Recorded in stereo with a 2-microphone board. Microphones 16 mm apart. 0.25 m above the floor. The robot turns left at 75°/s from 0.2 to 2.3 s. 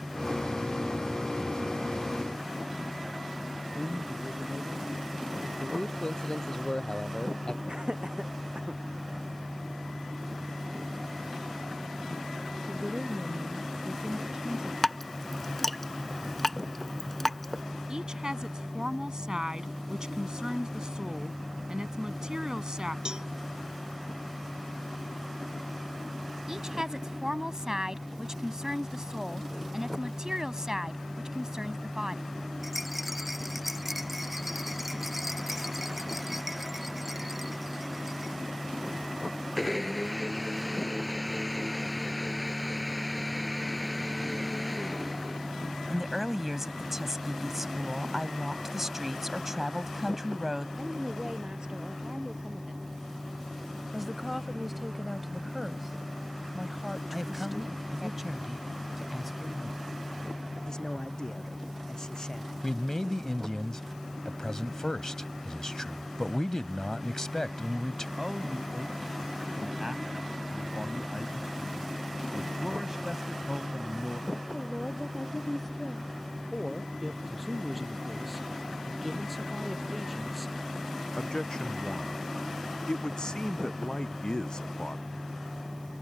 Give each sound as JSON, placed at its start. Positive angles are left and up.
{"t": 3.7, "sound": "a man speaking", "side_deg": -35}
{"t": 5.6, "sound": "a man speaking", "side_deg": 40}
{"t": 7.7, "sound": "laughter", "side_deg": -55}
{"t": 12.7, "sound": "a woman speaking", "side_deg": -70}
{"t": 14.8, "sound": "dripping", "side_deg": 5}
{"t": 17.9, "sound": "a woman speaking", "side_deg": -50}
{"t": 23.1, "sound": "a cowbell", "side_deg": -60}
{"t": 26.5, "sound": "a woman speaking", "side_deg": -50}
{"t": 32.6, "sound": "a rattle", "side_deg": 0}
{"t": 39.6, "sound": "a blender", "side_deg": -15}
{"t": 45.9, "sound": "a woman speaking", "side_deg": -30}
{"t": 50.8, "sound": "a woman speaking", "side_deg": -40}
{"t": 53.9, "sound": "a woman speaking", "side_deg": -20}
{"t": 57.1, "sound": "a man speaking", "side_deg": -20}
{"t": 60.7, "sound": "a man speaking", "side_deg": 35}
{"t": 62.6, "sound": "a man speaking", "side_deg": 30}
{"t": 68.2, "sound": "a man speaking", "side_deg": -40}
{"t": 74.5, "sound": "a woman speaking", "side_deg": 20}
{"t": 76.5, "sound": "a man speaking", "side_deg": -15}
{"t": 81.2, "sound": "a man speaking", "side_deg": 65}